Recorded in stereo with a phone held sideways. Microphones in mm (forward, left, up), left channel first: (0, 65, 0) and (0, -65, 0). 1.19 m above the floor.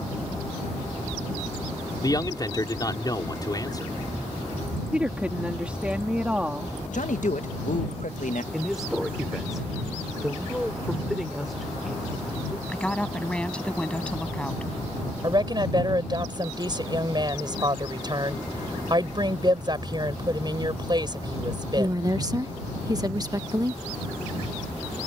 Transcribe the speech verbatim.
The young inventor did not know what to answer. Peter couldn't understand me at all. Johnny Dewett moved quickly next in the historic events. The rule forbidding us to... I got up and ran to the window to look out. I reckon I'd better adopt some decent young man, his father returned. I'd bring Bibbs up here and put him in your place if he was fit. You were there, sir? He said respectfully.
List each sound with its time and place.
2.0 s a man speaking: 30° left (ahead or behind)
4.9 s a woman speaking: 10° right (ahead or behind)
6.9 s a man speaking: 80° left
8.5 s a man speaking: centre (ahead or behind)
12.7 s a woman speaking: 5° left (ahead or behind)
15.2 s a woman speaking: 35° right (ahead or behind)
21.8 s a woman speaking: 30° right (ahead or behind)